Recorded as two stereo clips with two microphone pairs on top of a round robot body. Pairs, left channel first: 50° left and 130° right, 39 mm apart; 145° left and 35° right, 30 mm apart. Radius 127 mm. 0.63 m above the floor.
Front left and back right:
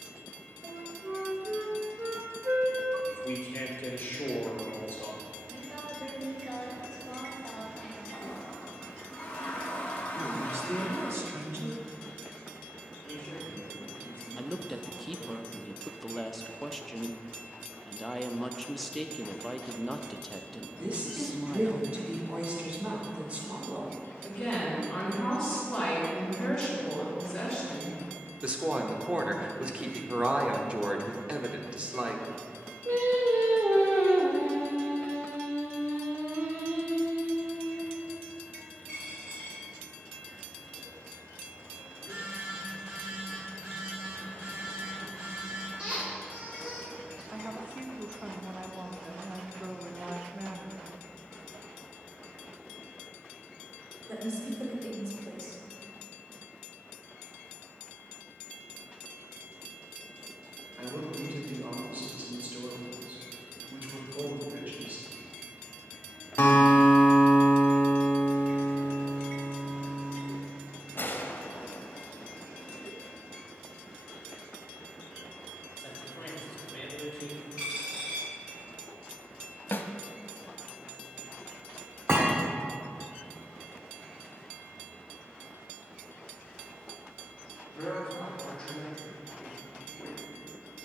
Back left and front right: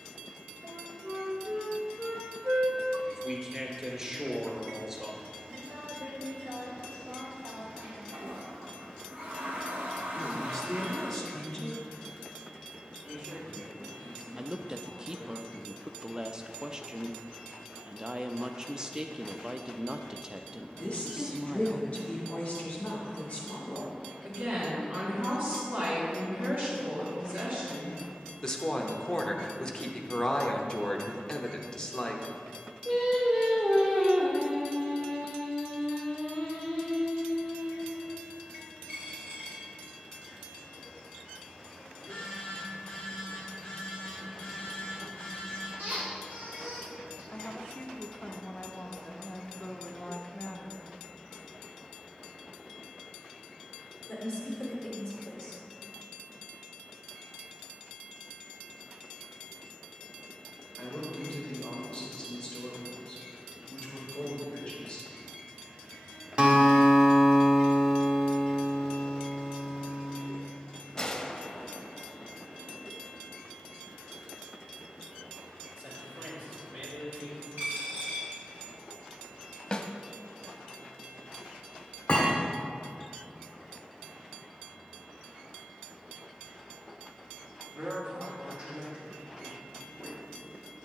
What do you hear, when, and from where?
0.6 s a flute: 80° right, 1.0 m
3.1 s a man speaking: 35° left, 2 m
5.5 s a woman speaking: 45° right, 3 m
8.1 s a toilet flushing: 5° right, 0.7 m
10.2 s a man speaking: 135° right, 1.3 m
13.1 s a man speaking: 10° right, 2.5 m
14.4 s a woman speaking: 20° right, 0.5 m
20.8 s a woman speaking: 170° right, 2.5 m
24.2 s a woman speaking: 35° right, 2.5 m
28.4 s a woman speaking: 160° right, 1.0 m
32.9 s singing: 110° right, 1.0 m
38.9 s a dropped coin: 60° right, 3 m
41.9 s a phone buzzing: 150° right, 1.7 m
45.8 s a squeak: 65° right, 2.5 m
47.3 s a woman speaking: 170° right, 0.6 m
54.1 s a woman speaking: 140° right, 2.5 m
60.8 s a man speaking: 160° right, 1.5 m
66.4 s a guitar: 15° left, 1.0 m
71.0 s a gunshot: 75° left, 0.7 m
75.8 s a man speaking: 25° right, 2.5 m
77.6 s a dropped coin: 55° right, 2.5 m
79.7 s a snare drum: 80° left, 0.7 m
82.1 s a thud: 155° right, 1.1 m
87.7 s a man speaking: 10° right, 1.5 m